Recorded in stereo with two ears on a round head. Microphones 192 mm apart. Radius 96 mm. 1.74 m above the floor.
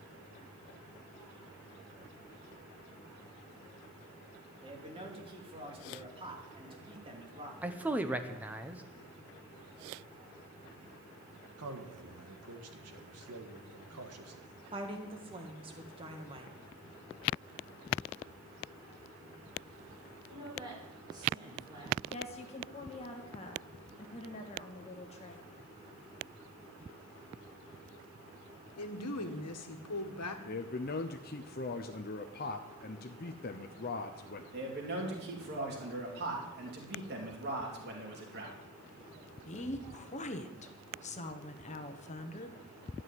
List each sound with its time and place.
4.6 s a man speaking: 25° right (ahead or behind), 3 m
7.6 s a man speaking: 10° right (ahead or behind), 1.0 m
11.6 s a man speaking: 80° right, 1.9 m
14.7 s a woman speaking: 25° right (ahead or behind), 1.9 m
20.3 s a woman speaking: 20° right (ahead or behind), 6 m
22.1 s a woman speaking: 30° left (ahead or behind), 1.9 m
28.8 s a woman speaking: 85° left, 1.6 m
30.5 s a man speaking: 45° left (ahead or behind), 0.7 m
34.5 s a man speaking: 50° right (ahead or behind), 3.5 m
39.5 s a woman speaking: 35° left (ahead or behind), 1.1 m